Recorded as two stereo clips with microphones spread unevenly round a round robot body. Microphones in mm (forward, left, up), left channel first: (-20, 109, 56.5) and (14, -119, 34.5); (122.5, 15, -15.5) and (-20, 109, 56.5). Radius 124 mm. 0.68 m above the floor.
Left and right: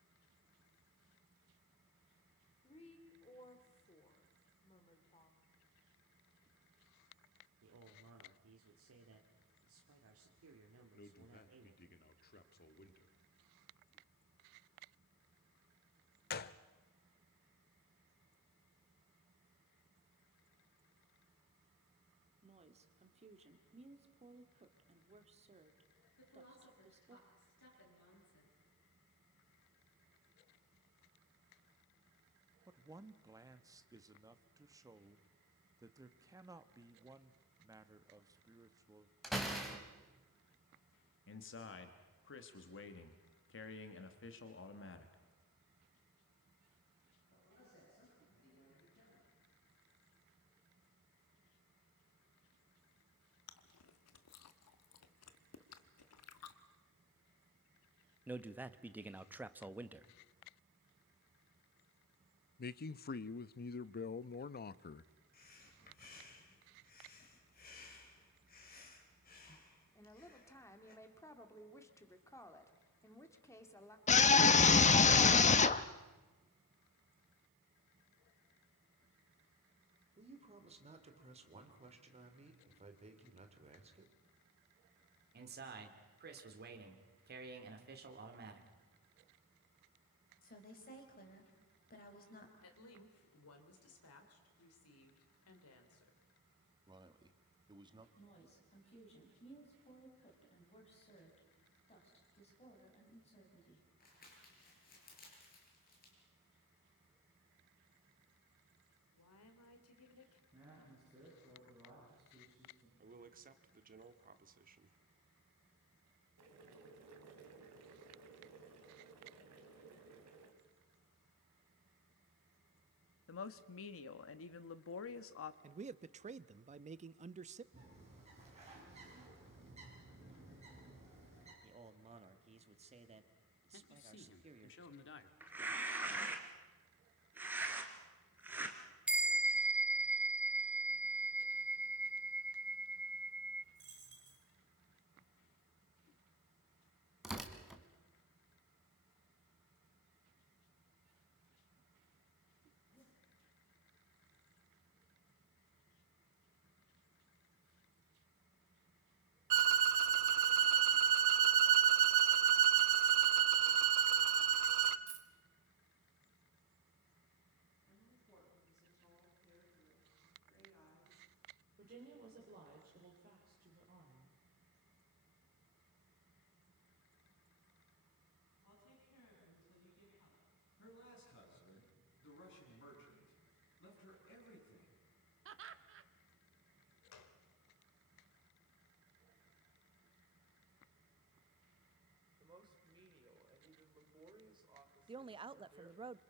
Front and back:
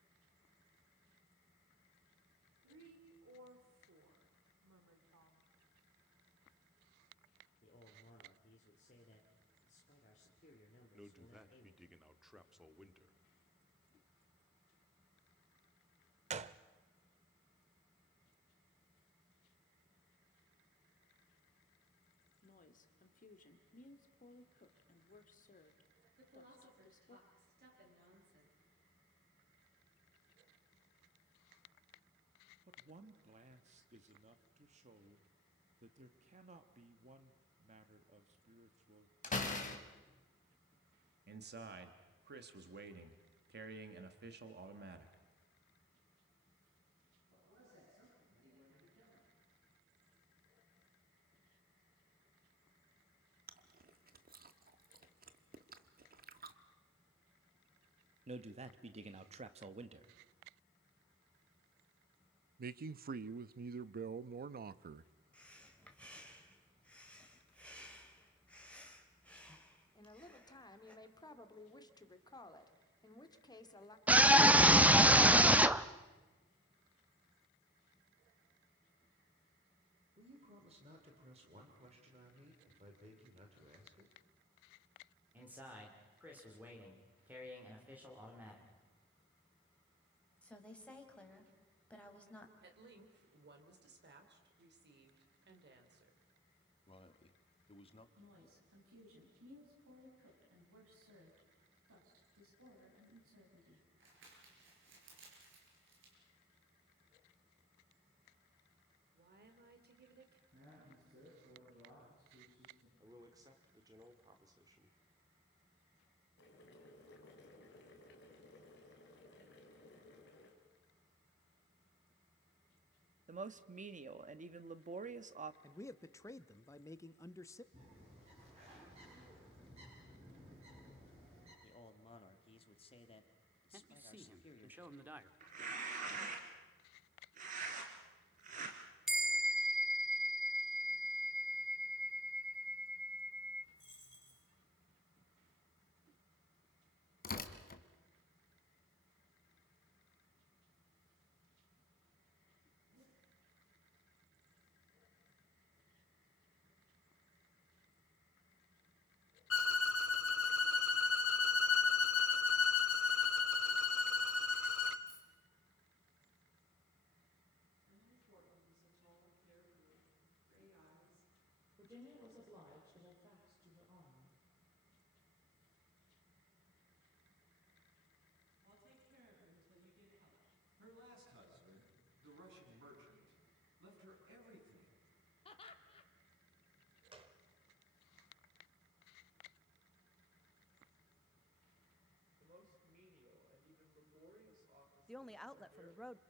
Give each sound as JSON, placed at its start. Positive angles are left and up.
{"t": 2.6, "sound": "a woman speaking", "azimuth_deg": 165, "distance_m": 2.0}
{"t": 7.6, "sound": "a man speaking", "azimuth_deg": -70, "distance_m": 1.7}
{"t": 10.9, "sound": "a man speaking", "azimuth_deg": 50, "distance_m": 1.5}
{"t": 16.3, "sound": "a gunshot", "azimuth_deg": 140, "distance_m": 0.5}
{"t": 22.4, "sound": "a woman speaking", "azimuth_deg": -25, "distance_m": 2.0}
{"t": 26.2, "sound": "a woman speaking", "azimuth_deg": 120, "distance_m": 9.5}
{"t": 32.7, "sound": "a man speaking", "azimuth_deg": -145, "distance_m": 1.1}
{"t": 39.2, "sound": "a door slam", "azimuth_deg": 10, "distance_m": 2.5}
{"t": 41.3, "sound": "a man speaking", "azimuth_deg": 115, "distance_m": 1.4}
{"t": 47.3, "sound": "a man speaking", "azimuth_deg": 150, "distance_m": 7.5}
{"t": 53.5, "sound": "chewing", "azimuth_deg": 105, "distance_m": 1.2}
{"t": 58.3, "sound": "a man speaking", "azimuth_deg": -145, "distance_m": 0.9}
{"t": 62.6, "sound": "a man speaking", "azimuth_deg": 110, "distance_m": 0.6}
{"t": 65.3, "sound": "breathing", "azimuth_deg": 45, "distance_m": 3.0}
{"t": 70.0, "sound": "a woman speaking", "azimuth_deg": 20, "distance_m": 2.0}
{"t": 74.1, "sound": "a scream", "azimuth_deg": 45, "distance_m": 0.7}
{"t": 80.2, "sound": "a man speaking", "azimuth_deg": -140, "distance_m": 2.5}
{"t": 85.3, "sound": "a man speaking", "azimuth_deg": -120, "distance_m": 2.5}
{"t": 90.4, "sound": "a woman speaking", "azimuth_deg": 45, "distance_m": 4.0}
{"t": 92.6, "sound": "a woman speaking", "azimuth_deg": 120, "distance_m": 3.5}
{"t": 96.9, "sound": "a man speaking", "azimuth_deg": -20, "distance_m": 1.5}
{"t": 98.2, "sound": "a woman speaking", "azimuth_deg": 165, "distance_m": 6.0}
{"t": 104.0, "sound": "crumpling", "azimuth_deg": 150, "distance_m": 6.5}
{"t": 109.1, "sound": "a woman speaking", "azimuth_deg": 115, "distance_m": 3.0}
{"t": 110.5, "sound": "a man speaking", "azimuth_deg": -160, "distance_m": 7.5}
{"t": 113.0, "sound": "a man speaking", "azimuth_deg": -130, "distance_m": 1.4}
{"t": 116.4, "sound": "boiling", "azimuth_deg": -65, "distance_m": 2.5}
{"t": 123.3, "sound": "a woman speaking", "azimuth_deg": 90, "distance_m": 1.0}
{"t": 125.6, "sound": "a man speaking", "azimuth_deg": -50, "distance_m": 0.6}
{"t": 127.7, "sound": "a bird", "azimuth_deg": -145, "distance_m": 6.5}
{"t": 131.6, "sound": "a man speaking", "azimuth_deg": -30, "distance_m": 1.7}
{"t": 133.7, "sound": "a man speaking", "azimuth_deg": 60, "distance_m": 1.5}
{"t": 135.4, "sound": "tearing paper", "azimuth_deg": -165, "distance_m": 1.7}
{"t": 139.1, "sound": "a bell", "azimuth_deg": -20, "distance_m": 0.9}
{"t": 143.8, "sound": "a dropped coin", "azimuth_deg": -110, "distance_m": 9.5}
{"t": 147.2, "sound": "tearing paper", "azimuth_deg": 10, "distance_m": 1.7}
{"t": 152.7, "sound": "a zipper", "azimuth_deg": 180, "distance_m": 9.0}
{"t": 159.5, "sound": "a violin", "azimuth_deg": -75, "distance_m": 0.8}
{"t": 165.1, "sound": "a dropped coin", "azimuth_deg": -110, "distance_m": 1.5}
{"t": 167.9, "sound": "a woman speaking", "azimuth_deg": 175, "distance_m": 10.0}
{"t": 171.8, "sound": "a woman speaking", "azimuth_deg": -130, "distance_m": 3.0}
{"t": 178.6, "sound": "a woman speaking", "azimuth_deg": 115, "distance_m": 6.0}
{"t": 180.8, "sound": "a man speaking", "azimuth_deg": 140, "distance_m": 8.5}
{"t": 185.4, "sound": "laughter", "azimuth_deg": -75, "distance_m": 1.3}
{"t": 187.1, "sound": "a gunshot", "azimuth_deg": 85, "distance_m": 1.7}
{"t": 192.4, "sound": "a woman speaking", "azimuth_deg": -150, "distance_m": 3.0}
{"t": 195.1, "sound": "a woman speaking", "azimuth_deg": -60, "distance_m": 0.6}